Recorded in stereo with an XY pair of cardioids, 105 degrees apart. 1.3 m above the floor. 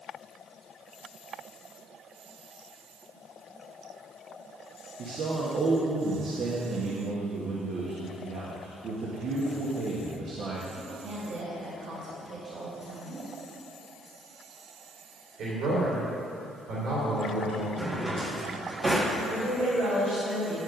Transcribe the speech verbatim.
He saw an old woman standing in one of the windows of the house with a beautiful baby beside her. A brother, a novel.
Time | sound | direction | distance
5.0 | a man speaking | 60° right | 1.6 m
10.8 | a woman speaking | 55° right | 2.5 m
15.4 | a man speaking | 65° right | 3 m
17.8 | a drawer | 30° right | 1.3 m
19.1 | a woman speaking | 65° right | 3 m